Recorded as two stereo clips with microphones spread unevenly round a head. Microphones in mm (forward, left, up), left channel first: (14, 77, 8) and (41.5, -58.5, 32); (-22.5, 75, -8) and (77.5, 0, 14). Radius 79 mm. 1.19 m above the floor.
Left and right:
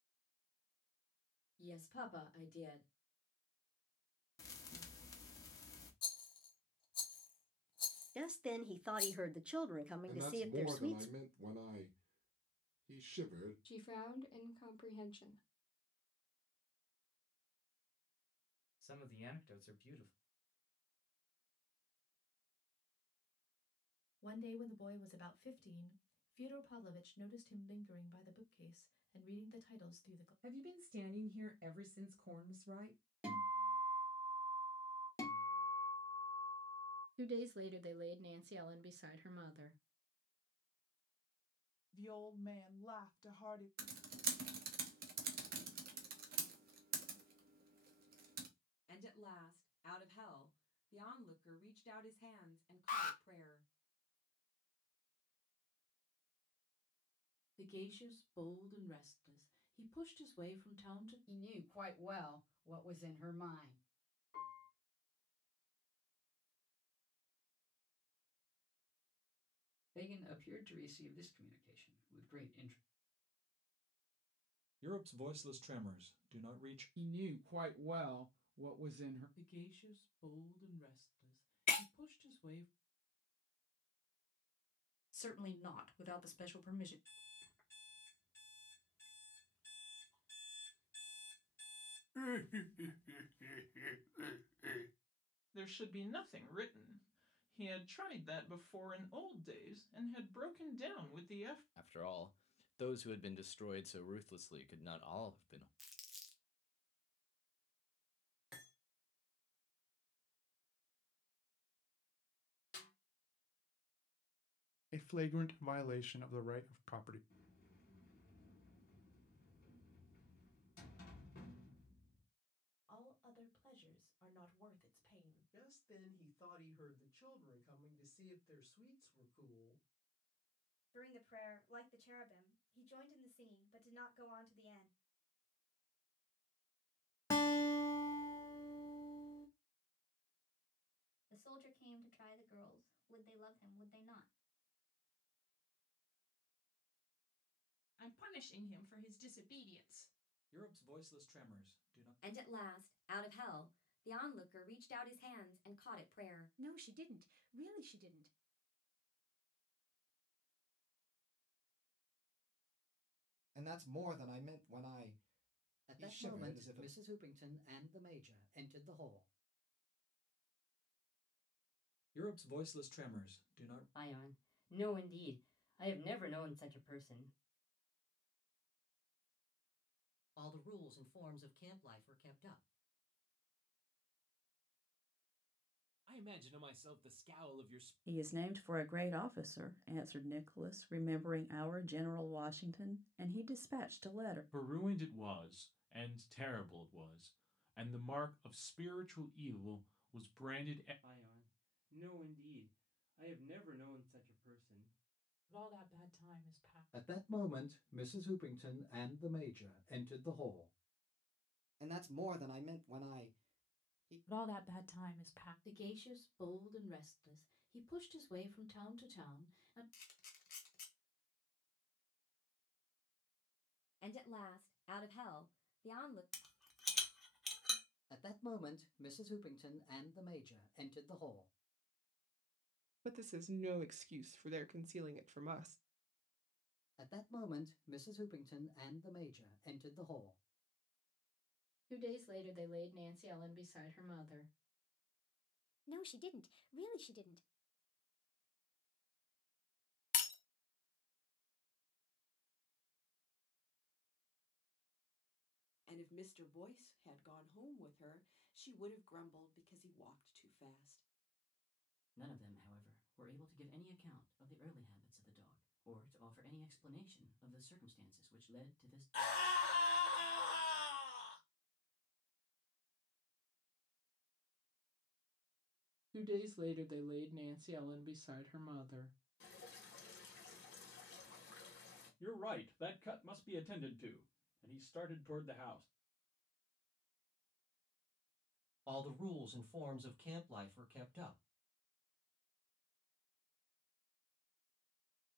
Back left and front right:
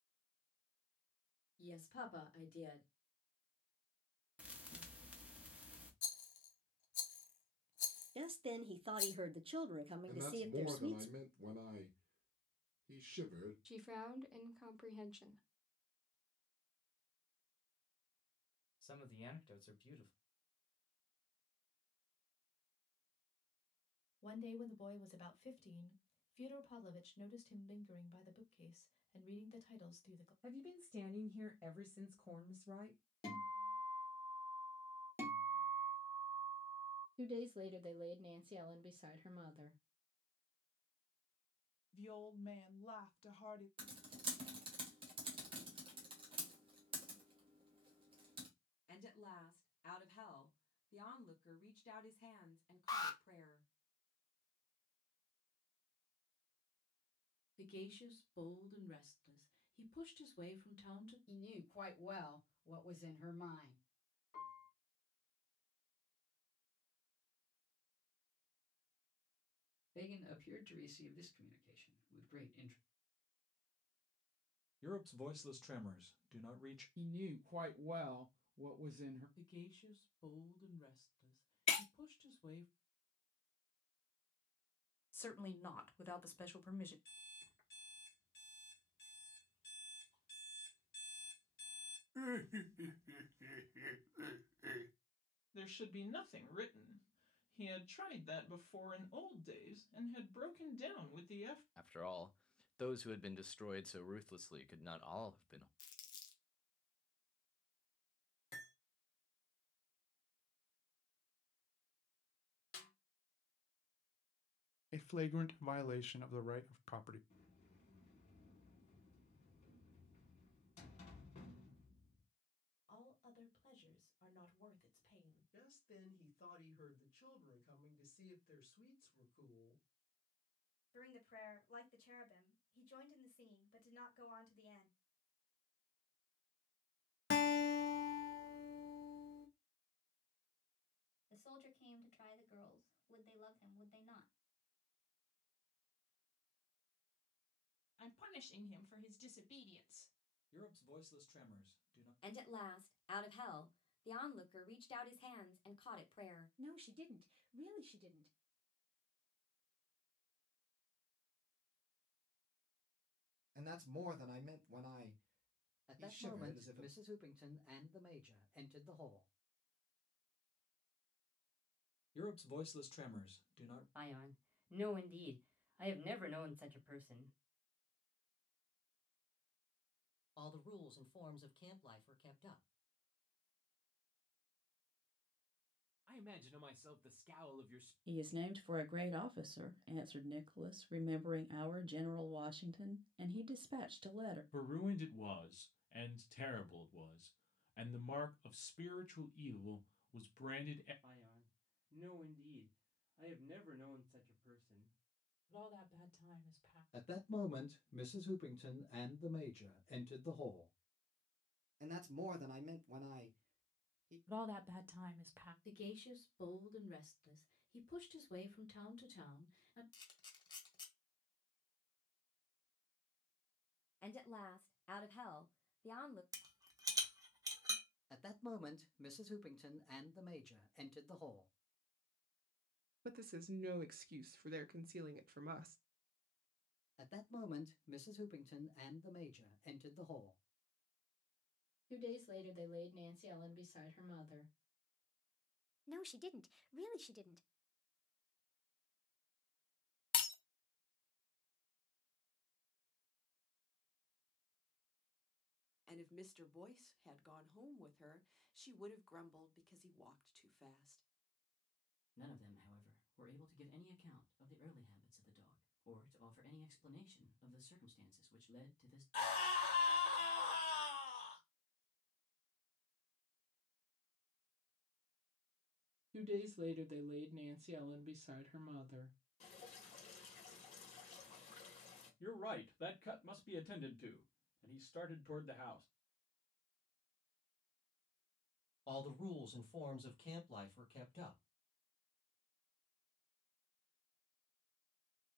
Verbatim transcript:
Yes, Papa, I did. Just then he thought he heard the children coming and to see if their sweets... And that's more than I meant when I... He shivered. She frowned in comprehension. Some of the anecdotes are beautiful. One day when the boy was about fifteen, Fyodor Pavlovich noticed him lingering by the bookcase and reading the titles through the... Have you been standing here ever since corn was ripe? Two days later, they laid Nancy Ellen beside her mother. The old man laughed a hearty. And at last, out of hell, the onlooker reached out his hands and called prayer. Sagacious, bold, and restless, he pushed his way from town to... He knew quite well what was in her mind. Fagin appeared to receive this communication with great interest. Europe's voiceless tremors do not reach... He knew quite well what was in her... Sagacious, bold, and restless, he pushed his way... Certainly not without the special permission. There should be nothing written. He had tried that before in old days, and had broken down with the effort. After all, those who had been destroyed so ruthlessly could not all have been... A flagrant violation of the right of property. All other pleasures are not worth its pain. Just then he thought he heard the children coming to see if their sweets were cool. During the prayer, like the cherubim, he joined in the singing, but did not go on to the end. The soldier came to try the girls. Would they love him? Would they not? I'm punishing him for his disobedience. Europe's voiceless tremors do not... And at last, out of hell, the onlooker reached out his hands and caught at prayer. No, she didn't. Really, she didn't. And that's more than I meant when I... At that moment, as if it... Missus Hoopington and the Major entered the hall. Europe's voiceless tremors do not... Ion. No, indeed. I have never known such a person. All the rules and forms of camp life were kept up. I imagine to myself the scowl of your... He is named for a great officer, answered Nicholas, remembering our General Washington, and he dispatched a letter. For ruined it was, and terrible it was, and the mark of spiritual evil was branded... At... Ion. No, indeed. I have never known such a person. But all that bad time is past. At that moment, Missus Hoopington and the Major entered the hall. And that's more than I meant when I... He... But all that bad time is past. Sagacious, bold, and restless, he pushed his way from town to town, and... And at last, out of hell, the onlooker... At that moment, Missus Hoopington and the Major entered the hall. But this is no excuse for their concealing it from us. At that moment, Missus Hoopington and the Major entered the hall. Two days later, they laid Nancy Ellen beside her mother. No, she didn't. Really, she didn't. And if Mister Boyce had gone home with her, she would have grumbled because he walked too fast. None of them, however, were able to give any account of the early habits of the dog, or to offer any explanation of the circumstances which led to this... Two days later, they laid Nancy Ellen beside her mother. You're right. That cut must be attended to. And he started toward the house. All the rules and forms of camp life were kept up.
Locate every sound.
1.6 s a woman speaking: 140° left, 1.8 m
4.4 s a thud: 35° left, 0.8 m
6.0 s a rattle: 155° left, 0.6 m
8.2 s a woman speaking: 10° left, 0.7 m
10.1 s a man speaking: 50° right, 0.8 m
13.7 s a woman speaking: 50° left, 1.0 m
18.8 s a man speaking: 95° left, 1.2 m
24.2 s a woman speaking: 110° left, 1.4 m
30.4 s a woman speaking: 115° right, 1.0 m
33.2 s a guitar: 165° right, 1.4 m
35.2 s a guitar: 30° left, 1.0 m
37.2 s a woman speaking: 100° right, 0.6 m
41.9 s a woman speaking: 150° left, 0.7 m
43.8 s typing on a keyboard: 100° right, 0.7 m
48.9 s a woman speaking: 150° left, 1.4 m
52.9 s an alarm: 90° left, 0.9 m
57.6 s a woman speaking: 175° left, 1.5 m
61.3 s a woman speaking: 170° right, 1.8 m
64.3 s a piano: 135° left, 1.5 m
70.0 s a man speaking: 170° right, 1.5 m
74.8 s a man speaking: 130° right, 0.6 m
77.0 s a woman speaking: 85° right, 0.5 m
79.4 s a woman speaking: 100° left, 1.2 m
81.7 s breaking glass: 120° left, 1.5 m
85.1 s a woman speaking: 70° left, 1.1 m
87.0 s an alarm clock: straight behind, 1.5 m
92.2 s laughter: 35° left, 0.9 m
95.5 s a woman speaking: 170° right, 1.1 m
101.8 s a man speaking: 65° left, 0.5 m
105.8 s crumpling: 175° right, 0.5 m
108.5 s cutlery clinking: 160° right, 1.1 m
112.7 s a snare drum: 145° left, 1.5 m
114.9 s a man speaking: 125° left, 0.6 m
117.3 s a sliding door: 125° left, 1.6 m
122.9 s a woman speaking: straight behind, 1.7 m
125.5 s a woman speaking: 175° left, 1.6 m
130.9 s a woman speaking: 145° left, 1.7 m
137.3 s a guitar: 175° left, 0.7 m
141.3 s a woman speaking: 130° left, 2.0 m
148.0 s a woman speaking: 110° left, 1.5 m
150.5 s a man speaking: 170° right, 1.3 m
152.2 s a woman speaking: 100° left, 1.1 m
156.6 s a woman speaking: 95° right, 0.7 m
163.6 s a man speaking: 45° right, 1.1 m
165.9 s a man speaking: 125° right, 0.8 m
172.2 s a man speaking: 105° left, 1.2 m
173.9 s a man speaking: 40° left, 1.3 m
180.4 s a man speaking: 95° left, 1.2 m
186.1 s a man speaking: 125° right, 0.6 m
188.1 s a woman speaking: 5° right, 0.6 m
194.5 s a man speaking: 170° right, 0.8 m
201.0 s a man speaking: 100° right, 0.9 m
205.5 s a woman speaking: 175° right, 1.7 m
206.9 s a man speaking: 175° left, 0.9 m
211.8 s a man speaking: 40° right, 0.8 m
214.3 s a woman speaking: 40° left, 0.8 m
215.7 s a woman speaking: 170° left, 1.5 m
219.9 s a camera shutter: 90° left, 1.4 m
224.0 s a woman speaking: 80° left, 0.6 m
226.3 s a rattle: 5° left, 0.8 m
228.1 s a man speaking: 65° left, 0.8 m
233.1 s a woman speaking: 35° right, 0.5 m
237.0 s a man speaking: 160° left, 0.8 m
241.9 s a woman speaking: 165° right, 1.8 m
245.9 s a woman speaking: 55° left, 0.5 m
250.1 s breaking glass: 100° left, 0.7 m
255.9 s a woman speaking: 55° left, 1.0 m
262.2 s a man speaking: straight behind, 1.3 m
269.1 s a scream: 150° left, 1.6 m
276.1 s a woman speaking: 20° right, 0.7 m
279.4 s dripping: 115° left, 1.5 m
282.2 s a man speaking: 175° left, 1.3 m
288.9 s a man speaking: 160° right, 1.5 m